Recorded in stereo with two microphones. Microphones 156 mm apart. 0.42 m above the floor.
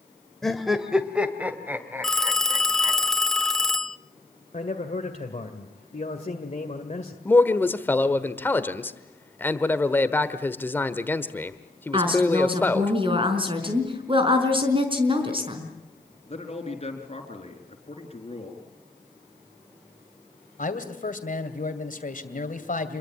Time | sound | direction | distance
0.4 | laughter | centre (ahead or behind) | 1.9 m
2.0 | a phone ringing | 5° left (ahead or behind) | 0.8 m
4.5 | a man speaking | 50° left (ahead or behind) | 1.9 m
7.2 | a man speaking | 15° left (ahead or behind) | 1.2 m
11.9 | a woman speaking | 35° right (ahead or behind) | 4.5 m
16.3 | a man speaking | 40° left (ahead or behind) | 4.5 m
20.6 | a man speaking | 60° left (ahead or behind) | 2.5 m